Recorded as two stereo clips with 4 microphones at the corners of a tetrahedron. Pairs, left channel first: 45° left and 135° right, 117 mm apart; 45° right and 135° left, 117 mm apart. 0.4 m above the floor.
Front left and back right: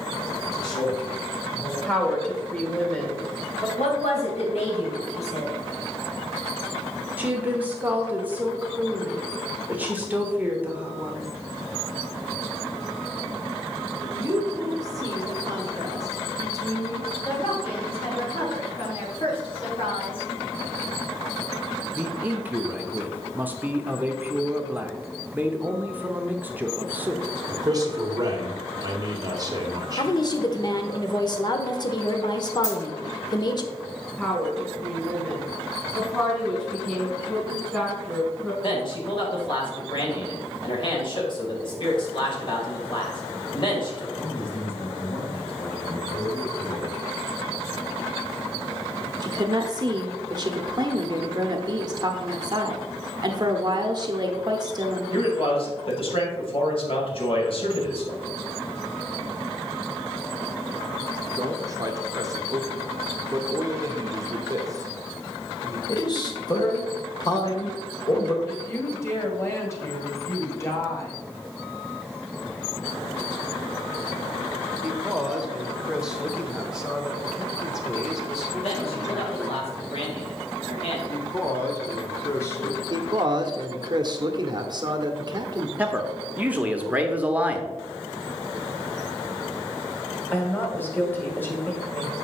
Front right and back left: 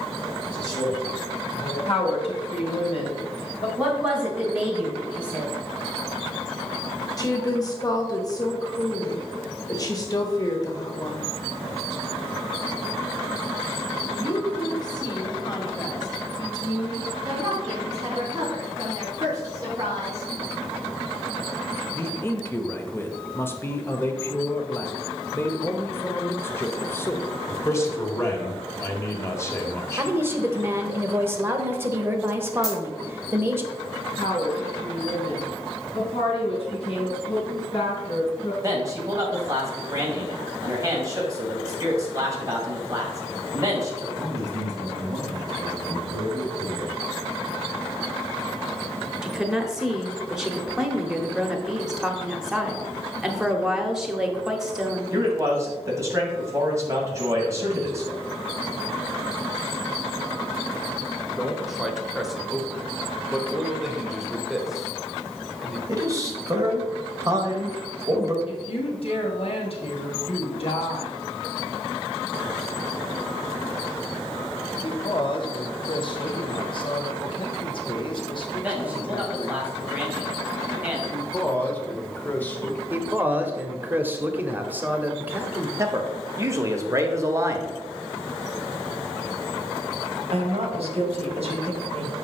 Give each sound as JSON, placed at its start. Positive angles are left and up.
{"t": 0.4, "sound": "a man speaking", "azimuth_deg": 0, "distance_m": 3.0}
{"t": 1.9, "sound": "a woman speaking", "azimuth_deg": -35, "distance_m": 2.0}
{"t": 3.8, "sound": "a woman speaking", "azimuth_deg": 60, "distance_m": 3.0}
{"t": 7.2, "sound": "a woman speaking", "azimuth_deg": -65, "distance_m": 1.4}
{"t": 14.0, "sound": "a woman speaking", "azimuth_deg": -85, "distance_m": 1.7}
{"t": 17.2, "sound": "a woman speaking", "azimuth_deg": 80, "distance_m": 4.0}
{"t": 21.9, "sound": "a man speaking", "azimuth_deg": -80, "distance_m": 0.8}
{"t": 27.5, "sound": "a man speaking", "azimuth_deg": -95, "distance_m": 1.4}
{"t": 30.0, "sound": "a woman speaking", "azimuth_deg": 75, "distance_m": 1.0}
{"t": 32.6, "sound": "a dropped coin", "azimuth_deg": 45, "distance_m": 4.0}
{"t": 34.2, "sound": "a woman speaking", "azimuth_deg": -40, "distance_m": 2.5}
{"t": 38.6, "sound": "a man speaking", "azimuth_deg": 80, "distance_m": 2.5}
{"t": 44.2, "sound": "a man speaking", "azimuth_deg": 85, "distance_m": 2.5}
{"t": 49.2, "sound": "a woman speaking", "azimuth_deg": -140, "distance_m": 1.0}
{"t": 55.1, "sound": "a man speaking", "azimuth_deg": 75, "distance_m": 2.0}
{"t": 61.4, "sound": "a man speaking", "azimuth_deg": -135, "distance_m": 1.1}
{"t": 65.9, "sound": "a man speaking", "azimuth_deg": 85, "distance_m": 1.5}
{"t": 68.4, "sound": "a woman speaking", "azimuth_deg": -20, "distance_m": 2.0}
{"t": 74.8, "sound": "a man speaking", "azimuth_deg": -50, "distance_m": 1.2}
{"t": 78.6, "sound": "a man speaking", "azimuth_deg": 60, "distance_m": 2.0}
{"t": 81.1, "sound": "a man speaking", "azimuth_deg": 10, "distance_m": 1.3}
{"t": 82.9, "sound": "a man speaking", "azimuth_deg": -160, "distance_m": 0.9}
{"t": 85.8, "sound": "a man speaking", "azimuth_deg": 160, "distance_m": 1.0}
{"t": 90.3, "sound": "a woman speaking", "azimuth_deg": 115, "distance_m": 1.9}